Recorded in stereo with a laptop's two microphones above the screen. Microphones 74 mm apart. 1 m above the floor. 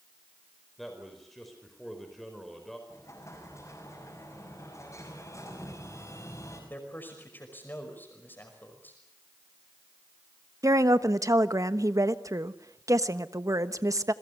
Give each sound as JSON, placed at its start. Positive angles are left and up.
{"t": 0.8, "sound": "a man speaking", "side_deg": 0, "distance_m": 5.0}
{"t": 2.9, "sound": "an explosion", "side_deg": 45, "distance_m": 6.0}
{"t": 6.7, "sound": "a man speaking", "side_deg": 30, "distance_m": 5.5}
{"t": 10.6, "sound": "a woman speaking", "side_deg": -50, "distance_m": 1.2}